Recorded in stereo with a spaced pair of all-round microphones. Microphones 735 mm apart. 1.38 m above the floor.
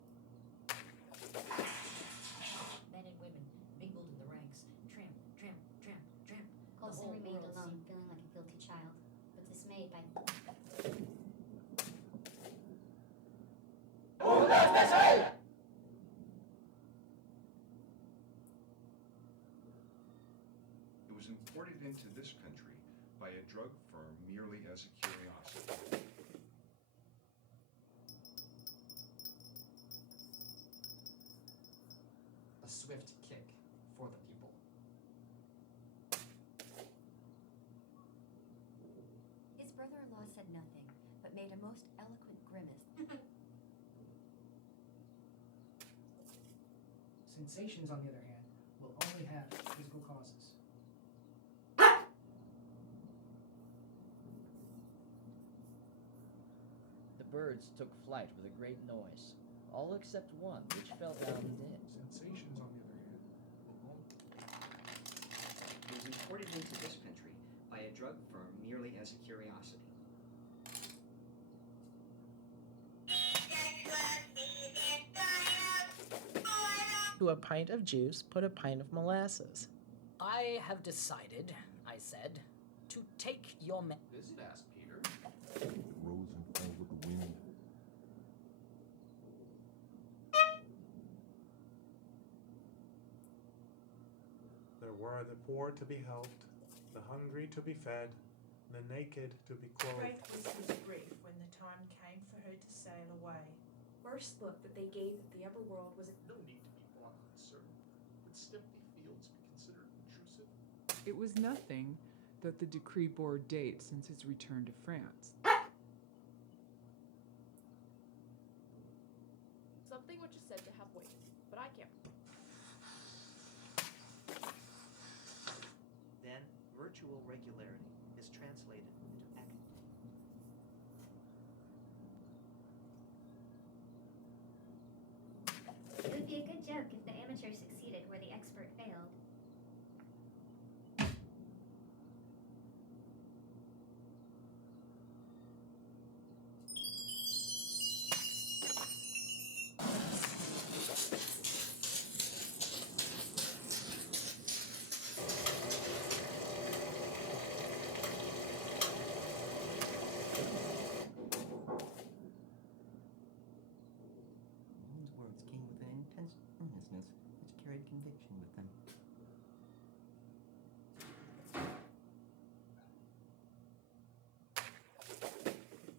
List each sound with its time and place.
1.5 s dripping: 25° right (ahead or behind), 4 m
2.9 s a man speaking: 70° right (ahead or behind), 3 m
6.8 s a woman speaking: 10° right (ahead or behind), 5 m
10.2 s a pop: 80° left, 2.5 m
14.2 s a shout: 35° right (ahead or behind), 1.9 m
21.1 s a man speaking: 20° right (ahead or behind), 2.5 m
28.1 s a bell: 65° left (ahead or behind), 1.1 m
32.6 s a man speaking: 70° left (ahead or behind), 3.5 m
39.6 s a woman speaking: 30° left (ahead or behind), 1.1 m
43.0 s a giggle: 20° left (ahead or behind), 3 m
47.3 s a man speaking: 25° left (ahead or behind), 3.5 m
51.8 s a dog barking: 20° right (ahead or behind), 1.3 m
57.2 s a man speaking: 45° right (ahead or behind), 0.5 m
61.9 s a man speaking: 35° left (ahead or behind), 1.3 m
64.1 s crumpling: 45° right (ahead or behind), 1.5 m
65.9 s a man speaking: 20° right (ahead or behind), 3 m
70.7 s a camera shutter: 10° right (ahead or behind), 1.4 m
73.1 s singing: 5° right (ahead or behind), 2.5 m
77.2 s a woman speaking: 55° right (ahead or behind), 0.6 m
80.2 s a man speaking: 50° left (ahead or behind), 0.7 m
84.0 s a man speaking: 70° right (ahead or behind), 3.5 m
85.9 s a man speaking: 50° right (ahead or behind), 0.5 m
90.3 s a violin: 65° left (ahead or behind), 0.6 m
94.8 s a man speaking: 70° left (ahead or behind), 1.4 m
100.0 s a woman speaking: 45° right (ahead or behind), 3 m
104.0 s a woman speaking: 65° right (ahead or behind), 3 m
106.2 s a man speaking: 20° right (ahead or behind), 3.5 m
111.1 s a woman speaking: 75° right (ahead or behind), 0.6 m
115.4 s a dog barking: centre (ahead or behind), 1.0 m
119.9 s a woman speaking: 60° left (ahead or behind), 0.7 m
122.0 s breathing: 40° right (ahead or behind), 3.5 m
126.2 s a man speaking: 70° right (ahead or behind), 1.3 m
129.6 s keys jangling: 5° left (ahead or behind), 4.5 m
136.1 s a woman speaking: 10° right (ahead or behind), 5 m
141.0 s a thud: 35° right (ahead or behind), 2.5 m
146.7 s a chime: 40° right (ahead or behind), 3.5 m
149.8 s running footsteps: 35° left (ahead or behind), 1.8 m; by 156.2 s 20° right (ahead or behind), 3 m
155.2 s boiling: 25° left (ahead or behind), 1.8 m
161.2 s knocking: 25° right (ahead or behind), 2.5 m
164.8 s a man speaking: 35° right (ahead or behind), 0.9 m
168.9 s a snare drum: 10° right (ahead or behind), 2.5 m
171.0 s a drawer: 5° right (ahead or behind), 2 m